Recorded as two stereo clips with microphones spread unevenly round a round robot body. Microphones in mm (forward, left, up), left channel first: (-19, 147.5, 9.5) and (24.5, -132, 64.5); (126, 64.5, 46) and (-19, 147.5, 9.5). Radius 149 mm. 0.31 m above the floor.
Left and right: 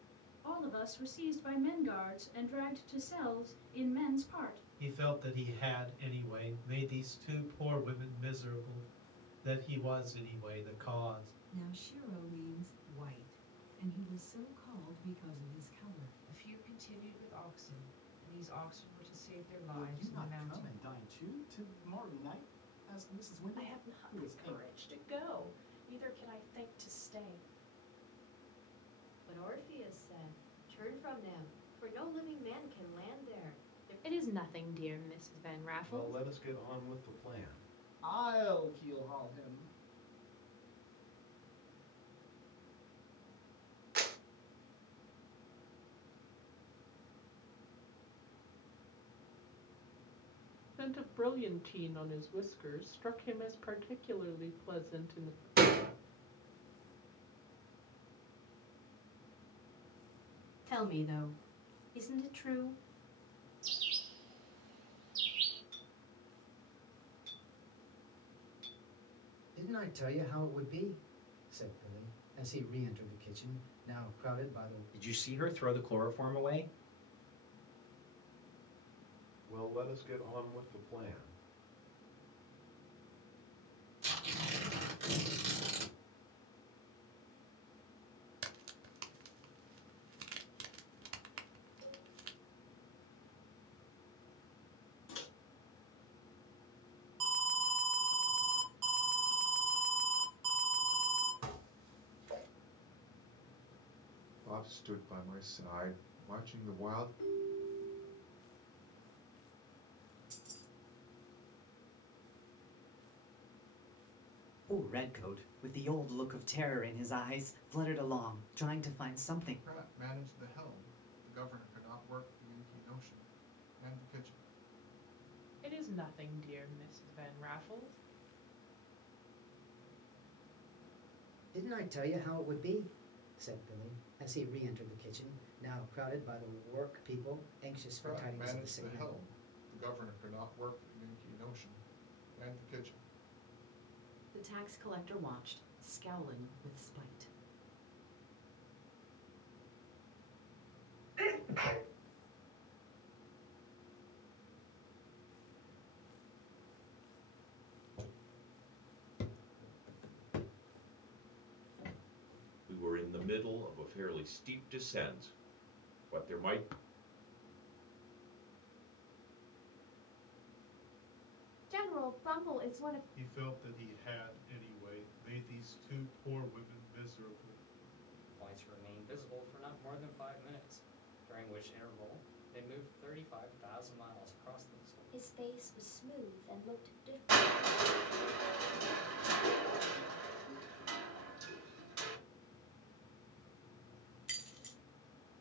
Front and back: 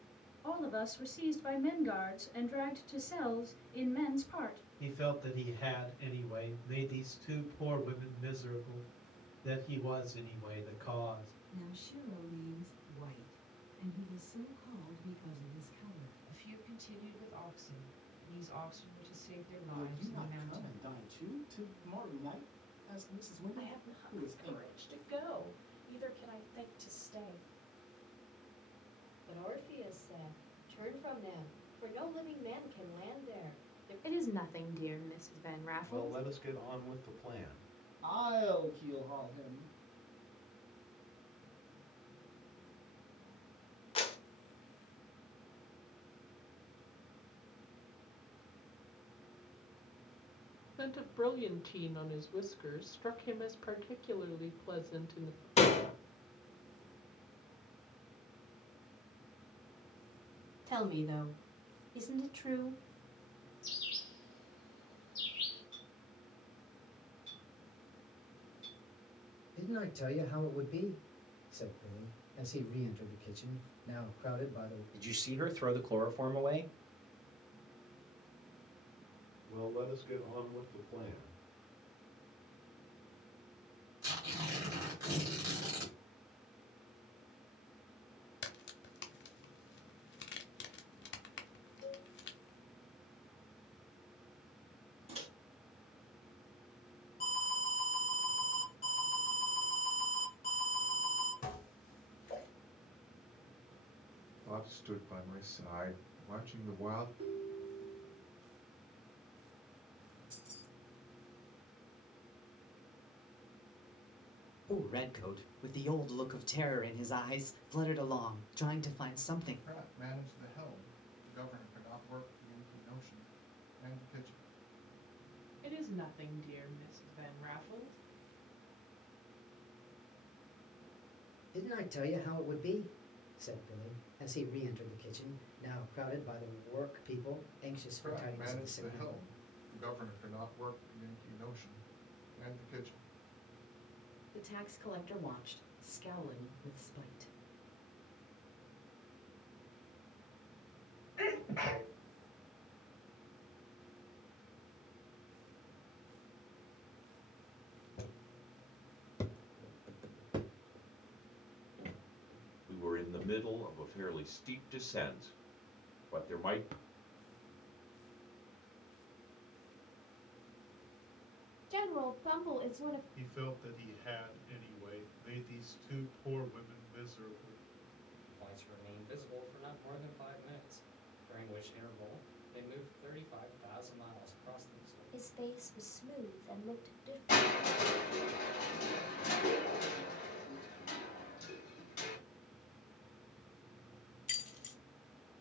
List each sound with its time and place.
0.4 s a woman speaking: 55° left, 2.5 m
4.8 s a man speaking: 110° right, 2 m
11.5 s a woman speaking: 100° right, 2.5 m
16.3 s a woman speaking: 110° left, 3 m
19.7 s a man speaking: 95° left, 2.5 m
23.6 s a woman speaking: 150° right, 1.8 m
29.3 s a woman speaking: 115° left, 2.5 m
34.0 s a woman speaking: 50° left, 0.9 m
35.9 s a man speaking: 65° left, 2.5 m
38.0 s a man speaking: 120° left, 2.5 m
44.0 s a clap: 55° right, 0.7 m
50.8 s a woman speaking: 40° left, 1.2 m
55.6 s a door slam: 45° right, 0.6 m
60.7 s a woman speaking: 90° left, 2.5 m
63.6 s a bird: 85° right, 0.8 m
65.7 s a clink: 145° right, 1.8 m
69.6 s a man speaking: 85° right, 2 m
74.9 s a man speaking: 105° left, 1.4 m
79.5 s a man speaking: 170° right, 1.6 m
84.0 s tearing paper: 155° right, 2 m
88.4 s a crack: 35° right, 0.8 m
91.8 s a cowbell: 135° right, 2.0 m
95.1 s a microwave: 115° left, 2 m
97.2 s an alarm: 100° right, 1.0 m
101.4 s dishes clattering: 75° right, 1.1 m
104.5 s a man speaking: 165° right, 1.3 m
107.2 s a ringtone: 100° left, 2.5 m
110.3 s keys jangling: 150° right, 2.0 m
114.7 s a man speaking: 35° left, 1.1 m
119.7 s a man speaking: 110° right, 1.5 m
125.6 s a woman speaking: 175° right, 1.6 m
131.5 s a man speaking: 40° right, 1.1 m
138.0 s a man speaking: 150° right, 1.4 m
144.3 s a woman speaking: 55° right, 1.2 m
151.2 s a sneeze: 115° right, 1.9 m
158.0 s footsteps: 15° right, 1.0 m; by 163.3 s 110° left, 2.5 m
162.7 s a man speaking: 100° right, 1.0 m
166.7 s tapping: 120° left, 0.8 m
171.7 s a woman speaking: 115° left, 2.5 m
173.2 s a man speaking: 85° left, 2 m
178.3 s a man speaking: 175° left, 1.5 m
185.1 s a woman speaking: 50° left, 1.8 m
187.3 s crushing: 80° right, 2 m
194.3 s keys jangling: 15° left, 1.0 m